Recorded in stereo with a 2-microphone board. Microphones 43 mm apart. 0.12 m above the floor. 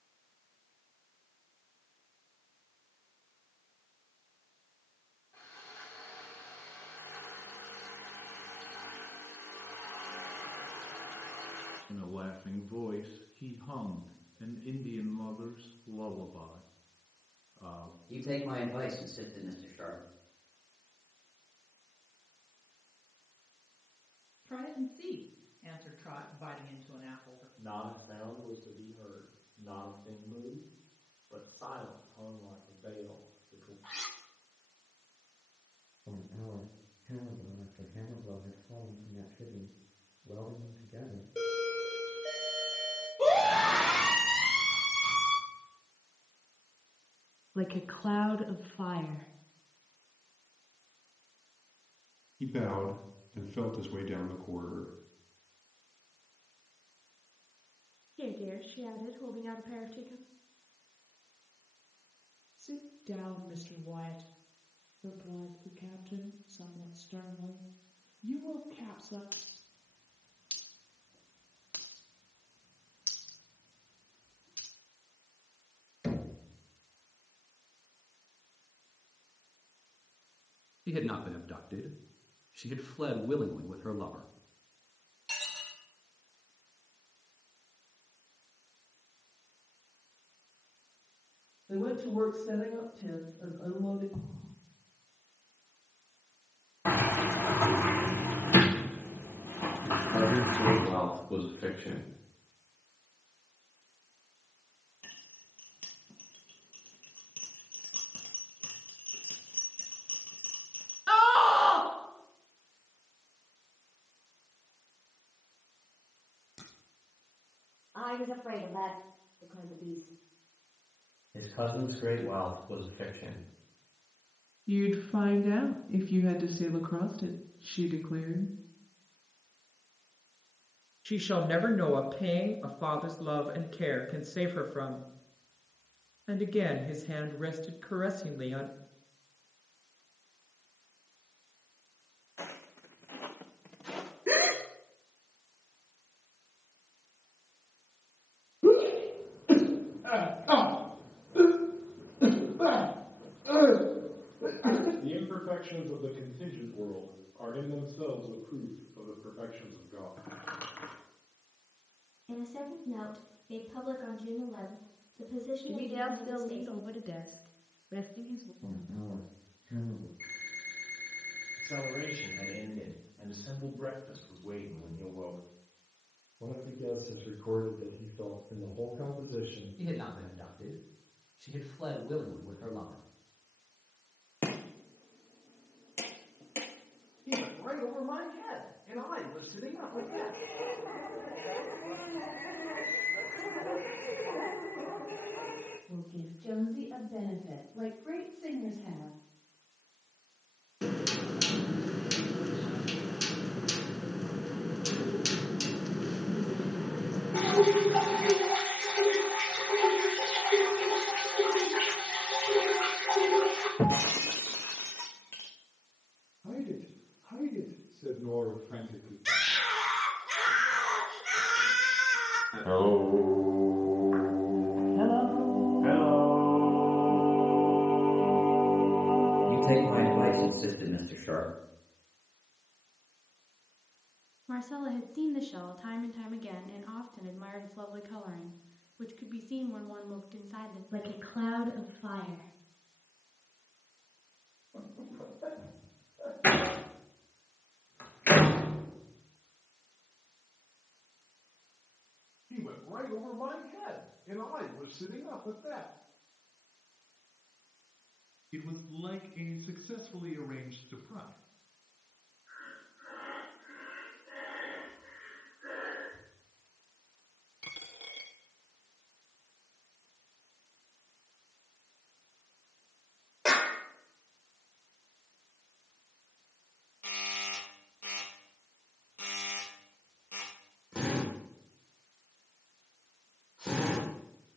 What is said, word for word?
In a laughing voice, he hummed an Indian mother's lullaby. Uh, you take my advice and sit to Mister Sharp. Try it and see, answered Trot, biting into an apple. Not a sound was to be heard, not a thing moved, but silence hung like a veil between. For an hour, hammer-blow after hammer-blow had fallen from that tribune, welding them together. Like a cloud of fire. He bowed and felt his way down the corridor. Here, dear, she added, holding out a pair of teacups. Sit down, Mister Wyatt, replied the captain somewhat sternly. You will capsize. She had not been abducted. She had fled willingly with her lover. They went to work setting up tents and unloading. Pleasure for wealth was a fiction. I was afraid of that, declared the beast. His cousin's great wealth was a fiction. You'd find out if you had to sail across it, she declared. She shall never know a pang a father's love and care can save her from. And again his hand rested caressingly on... The imperfections of the contingent world are in themselves a proof of the perfections of God. In a second note, made public on June eleventh, the position of the United States over the desk, resting his acceleration had ended, and a simple breakfast was waiting when he awoke. One of the guests has recorded that he felt in the whole composition. She had not been abducted. She had fled willingly with her lover. He went right over my head, and I was sitting up like that. We'll give Jonesy a benefit, like great singers have. Hide it, hide it, said Nora frantically. Hello. Hello. Hello. You take my advice, insisted Mister Sharp. Marcella had seen the shell time and time again and often admired its lovely coloring, which could be seen when one looked inside it like a cloud of fire. He went right over my head, and I was sitting up at that. It was like a successfully arranged surprise.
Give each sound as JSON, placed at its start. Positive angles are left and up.
{"t": 5.3, "sound": "sawing", "side_deg": 80, "distance_m": 3.0}
{"t": 11.9, "sound": "a man speaking", "side_deg": 20, "distance_m": 1.2}
{"t": 18.1, "sound": "a man speaking", "side_deg": 20, "distance_m": 6.0}
{"t": 24.4, "sound": "a woman speaking", "side_deg": 25, "distance_m": 2.5}
{"t": 27.6, "sound": "a man speaking", "side_deg": 40, "distance_m": 6.0}
{"t": 33.8, "sound": "cutlery clinking", "side_deg": 40, "distance_m": 7.0}
{"t": 36.1, "sound": "a man speaking", "side_deg": -10, "distance_m": 1.9}
{"t": 41.4, "sound": "a doorbell", "side_deg": 10, "distance_m": 4.0}
{"t": 43.2, "sound": "a scream", "side_deg": 10, "distance_m": 4.5}
{"t": 47.5, "sound": "a woman speaking", "side_deg": 25, "distance_m": 1.2}
{"t": 52.4, "sound": "a man speaking", "side_deg": 0, "distance_m": 2.5}
{"t": 58.2, "sound": "a woman speaking", "side_deg": 25, "distance_m": 1.4}
{"t": 62.6, "sound": "a woman speaking", "side_deg": 15, "distance_m": 2.0}
{"t": 69.3, "sound": "a dropped coin", "side_deg": 30, "distance_m": 2.0}
{"t": 76.0, "sound": "knocking", "side_deg": 5, "distance_m": 1.8}
{"t": 80.9, "sound": "a man speaking", "side_deg": -10, "distance_m": 1.1}
{"t": 85.3, "sound": "dishes clattering", "side_deg": 15, "distance_m": 2.5}
{"t": 91.7, "sound": "a woman speaking", "side_deg": 10, "distance_m": 5.0}
{"t": 94.1, "sound": "an explosion", "side_deg": -5, "distance_m": 1.9}
{"t": 96.8, "sound": "a sliding door", "side_deg": 55, "distance_m": 2.5}
{"t": 99.9, "sound": "a man speaking", "side_deg": 35, "distance_m": 5.5}
{"t": 105.0, "sound": "keys jangling", "side_deg": 35, "distance_m": 1.9}
{"t": 111.1, "sound": "a scream", "side_deg": 0, "distance_m": 1.4}
{"t": 116.6, "sound": "a crack", "side_deg": 5, "distance_m": 5.0}
{"t": 117.9, "sound": "a woman speaking", "side_deg": 40, "distance_m": 5.5}
{"t": 121.3, "sound": "a man speaking", "side_deg": 60, "distance_m": 4.0}
{"t": 124.7, "sound": "a woman speaking", "side_deg": -25, "distance_m": 1.2}
{"t": 131.1, "sound": "a woman speaking", "side_deg": 15, "distance_m": 1.3}
{"t": 142.4, "sound": "footsteps", "side_deg": 85, "distance_m": 1.6}
{"t": 144.3, "sound": "a gasp", "side_deg": -55, "distance_m": 0.9}
{"t": 148.6, "sound": "a shout", "side_deg": 40, "distance_m": 5.5}
{"t": 155.0, "sound": "a man speaking", "side_deg": 25, "distance_m": 5.0}
{"t": 160.2, "sound": "crumpling", "side_deg": 40, "distance_m": 2.0}
{"t": 162.3, "sound": "a woman speaking", "side_deg": 0, "distance_m": 3.5}
{"t": 165.7, "sound": "a woman speaking", "side_deg": 25, "distance_m": 1.4}
{"t": 168.6, "sound": "a man speaking", "side_deg": -35, "distance_m": 2.0}
{"t": 170.2, "sound": "an alarm clock", "side_deg": 35, "distance_m": 2.5}
{"t": 171.6, "sound": "a man speaking", "side_deg": 25, "distance_m": 5.5}
{"t": 176.4, "sound": "a man speaking", "side_deg": 60, "distance_m": 4.0}
{"t": 179.8, "sound": "a man speaking", "side_deg": 10, "distance_m": 5.0}
{"t": 184.4, "sound": "chopping", "side_deg": 70, "distance_m": 2.5}
{"t": 187.3, "sound": "a man speaking", "side_deg": 35, "distance_m": 5.0}
{"t": 189.8, "sound": "a squeak", "side_deg": 60, "distance_m": 1.7}
{"t": 195.9, "sound": "a woman speaking", "side_deg": 10, "distance_m": 5.0}
{"t": 200.8, "sound": "knocking", "side_deg": 5, "distance_m": 0.8}
{"t": 207.3, "sound": "dripping", "side_deg": 40, "distance_m": 6.0}
{"t": 213.8, "sound": "breaking glass", "side_deg": 80, "distance_m": 2.0}
{"t": 216.4, "sound": "a man speaking", "side_deg": 10, "distance_m": 6.0}
{"t": 219.2, "sound": "a scream", "side_deg": 5, "distance_m": 3.0}
{"t": 222.5, "sound": "singing", "side_deg": -5, "distance_m": 2.5}
{"t": 229.5, "sound": "a man speaking", "side_deg": 60, "distance_m": 2.5}
{"t": 234.5, "sound": "a woman speaking", "side_deg": -5, "distance_m": 1.5}
{"t": 240.9, "sound": "a woman speaking", "side_deg": -30, "distance_m": 1.7}
{"t": 244.7, "sound": "laughter", "side_deg": 45, "distance_m": 5.0}
{"t": 246.4, "sound": "a door slam", "side_deg": 30, "distance_m": 1.8}
{"t": 252.5, "sound": "a man speaking", "side_deg": 45, "distance_m": 4.0}
{"t": 258.5, "sound": "a man speaking", "side_deg": -20, "distance_m": 2.0}
{"t": 262.5, "sound": "breathing", "side_deg": 25, "distance_m": 3.0}
{"t": 267.6, "sound": "a dropped coin", "side_deg": 30, "distance_m": 1.5}
{"t": 273.4, "sound": "a clap", "side_deg": 10, "distance_m": 3.0}
{"t": 277.0, "sound": "a doorbell", "side_deg": 40, "distance_m": 5.0}
{"t": 280.9, "sound": "a drill", "side_deg": 20, "distance_m": 7.0}